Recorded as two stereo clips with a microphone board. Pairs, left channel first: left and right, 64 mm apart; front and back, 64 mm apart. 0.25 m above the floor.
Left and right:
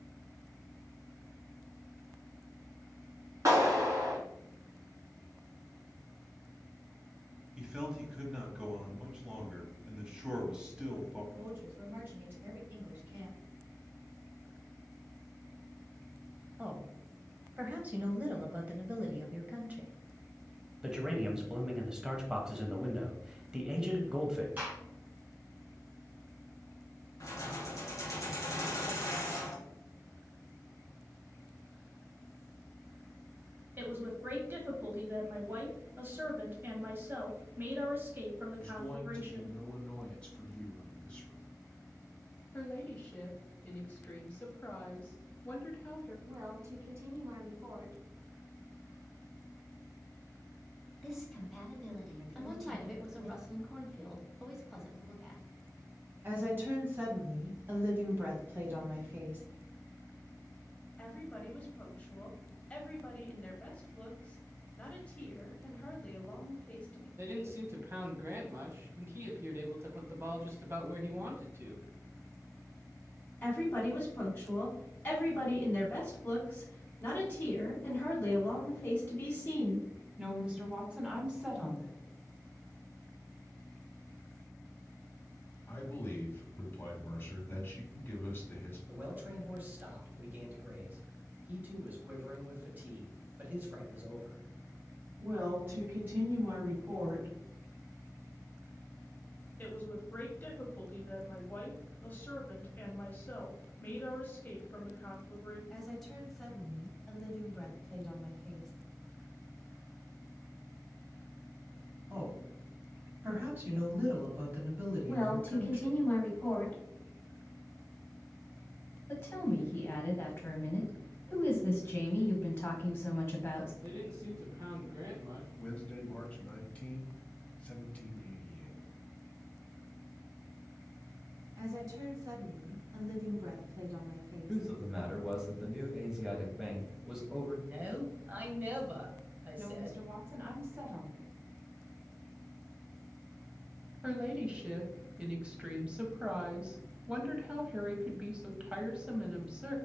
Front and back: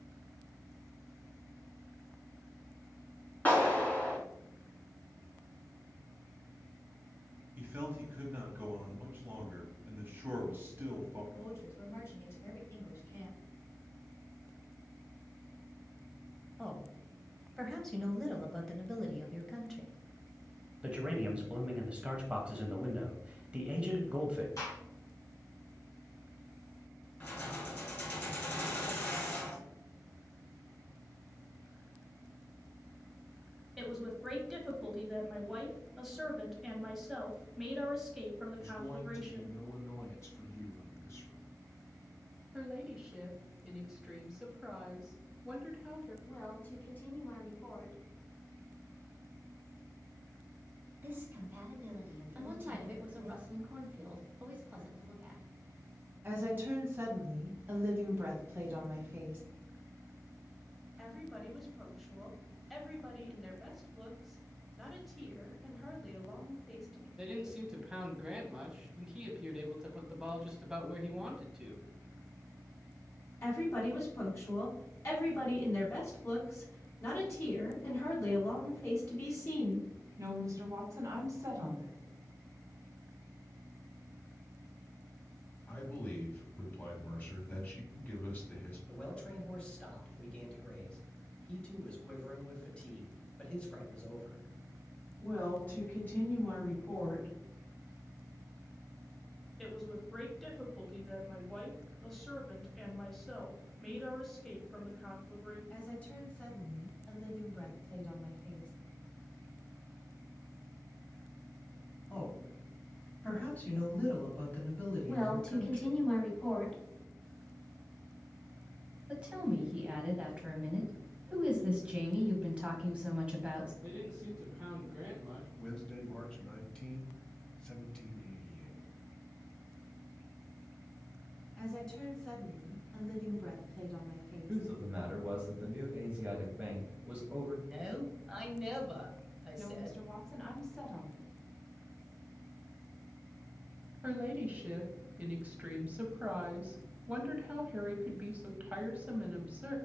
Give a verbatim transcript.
He felt he could not go on much longer, and the shore was still far. Soldiers were marching into every English camp. Oh, perhaps you know little about the nobility of your country. The geraniums blooming in the starch boxes in the window. The aged goldfinch. It was with great difficulty that my wife, a servant, and myself made our escape from the conflagration. There's going to be no annoyance for you in this room. Her ladyship, in extreme surprise, wondered how her... Well, to continue my report, this compatibility of... On one side of it was a rustling cornfield, always pleasant to look at. As I turned suddenly, a living breath played on my face. Everybody was punctual, everybody in their best looks, not a tear, and hardly a long face to be... They didn't seem to pound Grant much, and he appeared able to put the ball just about where he wanted to. Everybody was punctual, everybody in their best looks, not a tear, and hardly a long face to be seen. No, Mister Watson, I'm set on this. I believe, replied Mercer, that she can give us the history. The well-trained horse stopped and began to graze. He too was quivering with fatigue, but his fright was over. Well, to continue my report... It was with great difficulty that my wife, a servant, and myself made our escape from the conflagration. As I turned suddenly, a living breath played on my face. Oh, perhaps you know little about the nobility. Well, to continue my report... But tell me, he added after a minute, who is this Jamie you've been talking so much about? They didn't seem to pound Grant much. Wednesday, March nineteenth, seventeen eighty-eight. As I turned suddenly, a living breath played on my face. The truth of the matter was that the new Asiatic Bank was over... No, I never, I no, said. No, Mister Watson, I'm set on it. Her ladyship, in extreme surprise, wondered how Harry could be so tiresome and absurd.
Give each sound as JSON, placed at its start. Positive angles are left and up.
{"t": 3.5, "sound": "a clap", "azimuth_deg": -60, "distance_m": 2.5}
{"t": 7.6, "sound": "a man speaking", "azimuth_deg": -155, "distance_m": 1.4}
{"t": 11.3, "sound": "a woman speaking", "azimuth_deg": -35, "distance_m": 2.5}
{"t": 16.6, "sound": "a woman speaking", "azimuth_deg": -80, "distance_m": 1.0}
{"t": 20.8, "sound": "a man speaking", "azimuth_deg": -145, "distance_m": 0.9}
{"t": 24.6, "sound": "a gunshot", "azimuth_deg": -25, "distance_m": 2.0}
{"t": 27.2, "sound": "keys jangling", "azimuth_deg": 55, "distance_m": 2.0}
{"t": 33.8, "sound": "a woman speaking", "azimuth_deg": -95, "distance_m": 1.3}
{"t": 38.5, "sound": "a man speaking", "azimuth_deg": 25, "distance_m": 1.7}
{"t": 42.5, "sound": "a woman speaking", "azimuth_deg": 95, "distance_m": 0.9}
{"t": 46.2, "sound": "a woman speaking", "azimuth_deg": -55, "distance_m": 1.8}
{"t": 51.0, "sound": "a woman speaking", "azimuth_deg": -175, "distance_m": 1.3}
{"t": 52.4, "sound": "a woman speaking", "azimuth_deg": -160, "distance_m": 1.4}
{"t": 56.2, "sound": "a woman speaking", "azimuth_deg": -130, "distance_m": 1.4}
{"t": 61.0, "sound": "a woman speaking", "azimuth_deg": 90, "distance_m": 1.2}
{"t": 67.2, "sound": "a man speaking", "azimuth_deg": -100, "distance_m": 1.2}
{"t": 73.4, "sound": "a woman speaking", "azimuth_deg": 35, "distance_m": 2.5}
{"t": 80.2, "sound": "a woman speaking", "azimuth_deg": -160, "distance_m": 1.8}
{"t": 85.7, "sound": "a man speaking", "azimuth_deg": 50, "distance_m": 1.9}
{"t": 88.9, "sound": "a man speaking", "azimuth_deg": -60, "distance_m": 1.6}
{"t": 95.2, "sound": "a woman speaking", "azimuth_deg": -50, "distance_m": 2.0}
{"t": 99.6, "sound": "a woman speaking", "azimuth_deg": 85, "distance_m": 1.0}
{"t": 105.7, "sound": "a woman speaking", "azimuth_deg": 15, "distance_m": 1.5}
{"t": 112.1, "sound": "a woman speaking", "azimuth_deg": -50, "distance_m": 1.9}
{"t": 115.0, "sound": "a woman speaking", "azimuth_deg": 60, "distance_m": 1.7}
{"t": 119.1, "sound": "a woman speaking", "azimuth_deg": 115, "distance_m": 1.3}
{"t": 123.8, "sound": "a man speaking", "azimuth_deg": -100, "distance_m": 1.9}
{"t": 125.6, "sound": "a man speaking", "azimuth_deg": 60, "distance_m": 1.0}
{"t": 131.6, "sound": "a woman speaking", "azimuth_deg": -80, "distance_m": 2.5}
{"t": 134.5, "sound": "a man speaking", "azimuth_deg": -155, "distance_m": 1.0}
{"t": 137.7, "sound": "a man speaking", "azimuth_deg": -105, "distance_m": 1.1}
{"t": 139.6, "sound": "a woman speaking", "azimuth_deg": -80, "distance_m": 1.3}
{"t": 144.0, "sound": "a woman speaking", "azimuth_deg": -140, "distance_m": 1.0}